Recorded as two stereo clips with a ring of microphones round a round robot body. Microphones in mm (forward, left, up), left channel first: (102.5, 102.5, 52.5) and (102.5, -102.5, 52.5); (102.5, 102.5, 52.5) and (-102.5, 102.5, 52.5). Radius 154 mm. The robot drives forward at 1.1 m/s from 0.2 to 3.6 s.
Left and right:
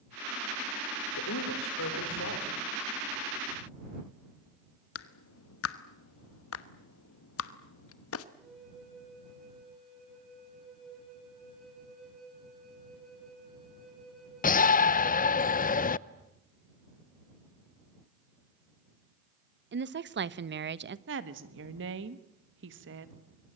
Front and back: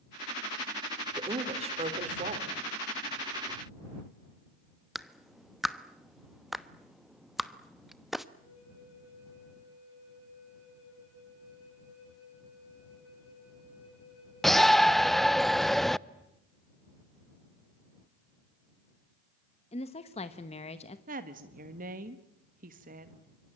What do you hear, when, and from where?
1.1 s a woman speaking: 110° left, 3.5 m; by 2.6 s 130° left, 4.5 m
5.0 s a clap: 90° left, 1.1 m
8.4 s a flute: straight ahead, 9 m
14.4 s a shout: 90° left, 0.6 m
19.7 s a woman speaking: 60° right, 1.1 m
21.1 s a woman speaking: 125° right, 1.3 m